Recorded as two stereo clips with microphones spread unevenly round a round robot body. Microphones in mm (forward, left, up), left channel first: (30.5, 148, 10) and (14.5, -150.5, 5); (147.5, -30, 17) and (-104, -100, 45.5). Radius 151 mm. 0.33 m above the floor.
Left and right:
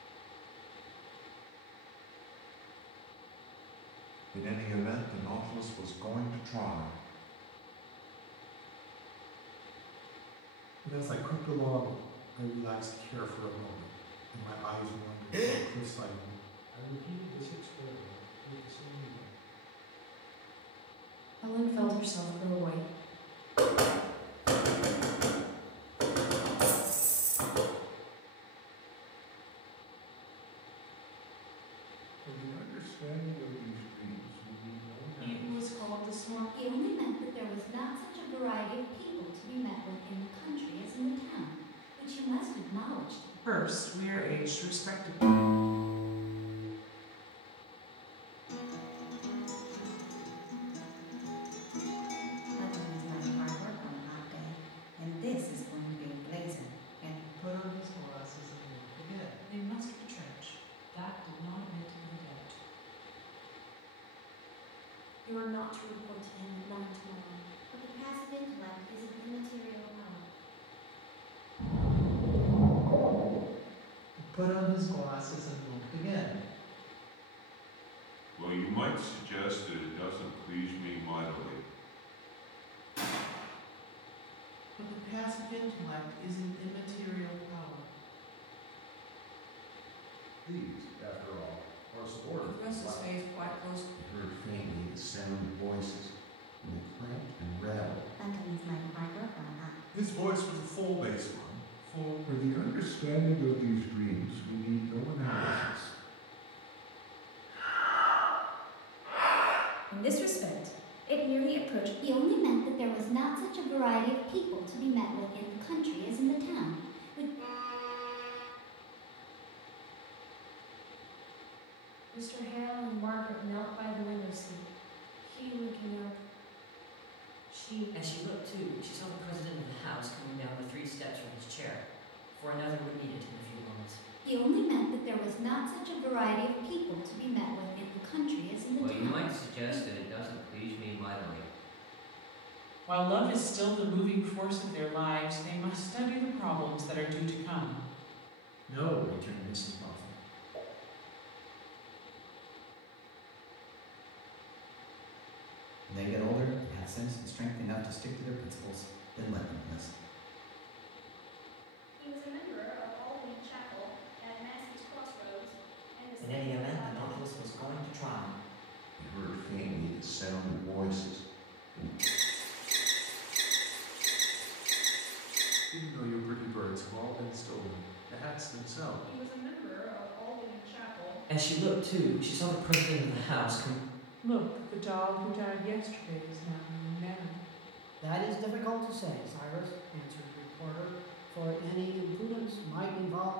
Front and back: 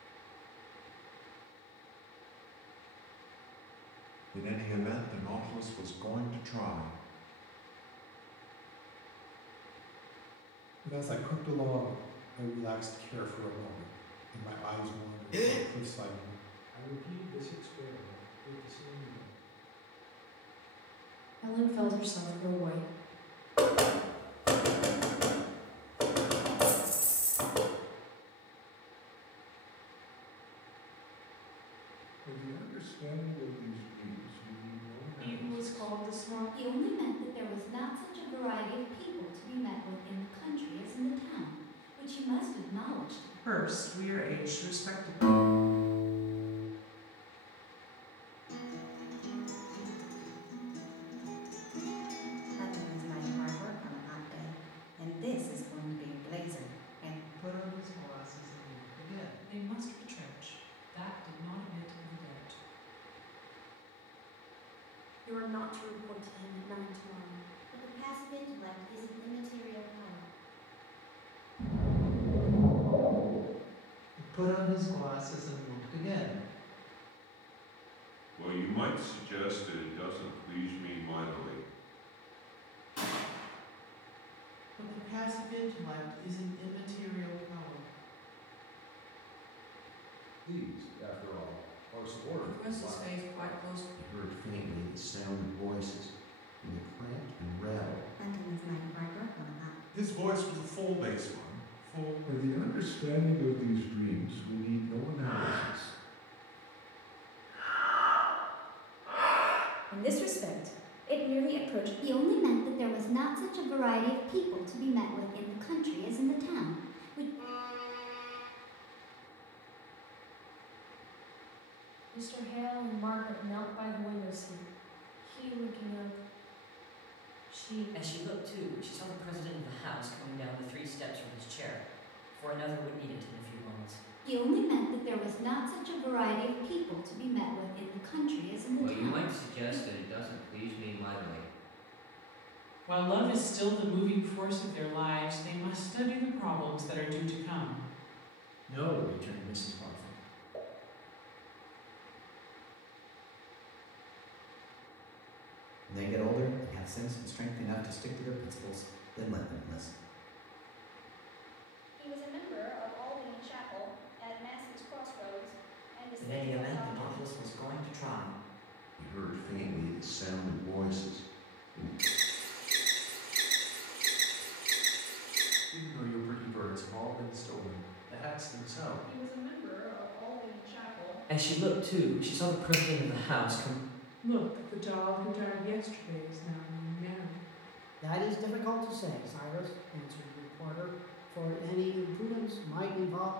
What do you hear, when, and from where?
4.3 s a man speaking: 10° right, 1.4 m; by 7.0 s 150° right, 1.5 m
10.8 s a man speaking: 90° right, 1.1 m
15.3 s a gasp: 15° right, 0.6 m
16.7 s a man speaking: 20° left, 2 m
21.4 s a woman speaking: 45° left, 1.4 m
23.6 s knocking: 65° right, 1.6 m
26.6 s keys jangling: 45° right, 1.5 m
32.2 s a man speaking: 20° right, 0.9 m
35.2 s a woman speaking: 100° left, 1.1 m
36.5 s a woman speaking: 30° right, 1.7 m
43.5 s a woman speaking: 65° left, 1.8 m
45.2 s a guitar: 25° left, 1.3 m
48.5 s a guitar: 50° left, 0.6 m
52.6 s a woman speaking: 70° left, 1.1 m
57.2 s a woman speaking: 70° left, 1.6 m
59.5 s a woman speaking: 30° right, 1.7 m
65.3 s a woman speaking: 110° left, 0.9 m
67.7 s a woman speaking: 55° left, 1.2 m
71.6 s a splash: 70° left, 1.4 m
74.2 s a woman speaking: 20° left, 1.2 m
78.4 s a man speaking: 60° left, 1.9 m
83.0 s a gunshot: 35° left, 2.0 m
84.8 s a woman speaking: 120° left, 1.0 m
90.5 s a man speaking: 100° right, 1.7 m
92.4 s a woman speaking: 40° left, 1.8 m
94.0 s a man speaking: 105° right, 1.5 m
98.2 s a woman speaking: straight ahead, 1.1 m
99.9 s a man speaking: 145° left, 0.9 m
102.3 s a man speaking: 95° right, 1.4 m
105.2 s breathing: 65° left, 1.5 m
109.9 s a woman speaking: 75° left, 1.0 m
112.0 s a woman speaking: 85° right, 0.9 m
117.4 s a violin: 70° left, 1.7 m
122.1 s a woman speaking: 40° right, 1.6 m
127.9 s a man speaking: 90° left, 1.2 m
134.2 s a woman speaking: 40° left, 1.3 m
138.8 s a man speaking: 175° left, 1.4 m
142.9 s a woman speaking: 5° right, 1.8 m
148.7 s a man speaking: 65° left, 2 m
150.5 s a pop: 55° right, 1.3 m
155.9 s a man speaking: 50° right, 1.4 m
162.0 s a woman speaking: 65° right, 1.7 m
166.2 s a man speaking: 20° right, 1.3 m
169.0 s a man speaking: straight ahead, 1.3 m
172.0 s an alarm: 130° right, 0.7 m
175.7 s a man speaking: 65° left, 1.8 m
179.1 s a woman speaking: 5° right, 1.0 m
181.3 s a man speaking: 70° right, 1.4 m
182.7 s a finger snap: 40° left, 0.7 m
184.2 s a woman speaking: 5° left, 1.1 m
188.0 s a man speaking: 35° right, 0.9 m